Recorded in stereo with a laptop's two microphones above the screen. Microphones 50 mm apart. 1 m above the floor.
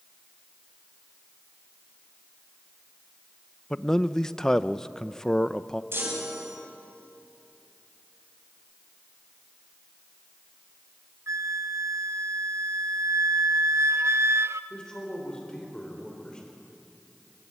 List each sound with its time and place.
3.7 s a man speaking: 10° left (ahead or behind), 0.6 m
5.9 s a chime: 50° right (ahead or behind), 7 m
11.3 s a flute: 70° right (ahead or behind), 0.8 m
14.7 s a man speaking: 15° left (ahead or behind), 4 m